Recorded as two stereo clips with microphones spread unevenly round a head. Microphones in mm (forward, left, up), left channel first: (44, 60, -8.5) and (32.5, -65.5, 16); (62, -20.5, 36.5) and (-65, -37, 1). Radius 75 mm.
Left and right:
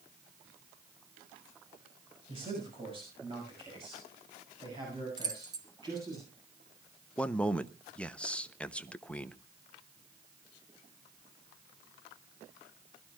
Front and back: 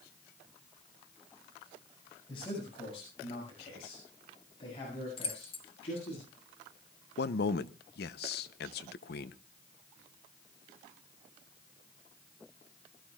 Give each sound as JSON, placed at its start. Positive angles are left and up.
{"t": 2.3, "sound": "a man speaking", "azimuth_deg": -45, "distance_m": 5.5}
{"t": 5.2, "sound": "keys jangling", "azimuth_deg": -40, "distance_m": 1.5}
{"t": 7.2, "sound": "a man speaking", "azimuth_deg": 10, "distance_m": 0.8}